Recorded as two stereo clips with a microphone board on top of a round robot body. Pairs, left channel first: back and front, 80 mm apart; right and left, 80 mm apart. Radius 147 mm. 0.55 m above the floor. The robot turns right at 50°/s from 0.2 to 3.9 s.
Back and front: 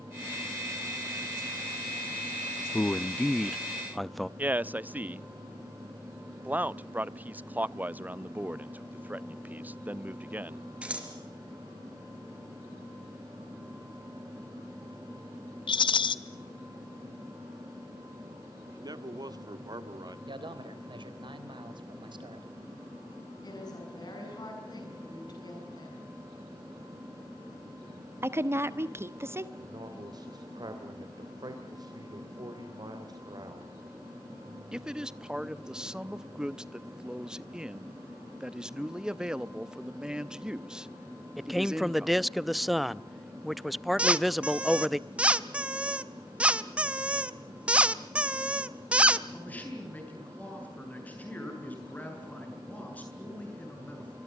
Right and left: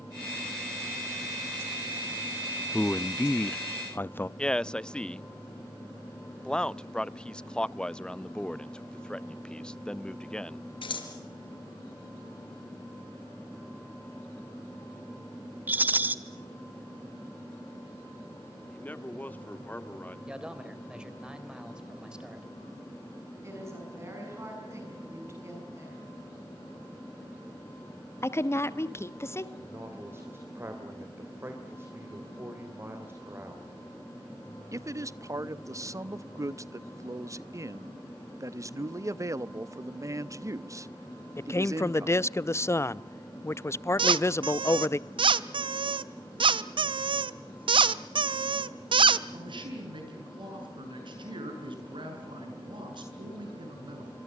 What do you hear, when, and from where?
2.7 s a man speaking: 150° right, 0.6 m; by 4.3 s 90° right, 0.6 m
4.4 s a man speaking: 30° right, 0.6 m
10.8 s scissors: 75° right, 3 m
15.7 s a rattle: 160° left, 0.8 m
18.7 s a man speaking: 25° right, 2 m
20.3 s a man speaking: 10° left, 3.5 m
23.4 s a woman speaking: 145° left, 7 m
28.2 s a woman speaking: 45° right, 1.7 m
29.6 s a man speaking: 30° left, 3 m
34.7 s a man speaking: 75° left, 1.0 m
41.4 s a man speaking: 90° right, 0.7 m
44.0 s a squeak: 75° left, 0.8 m
49.3 s a man speaking: 110° left, 7.5 m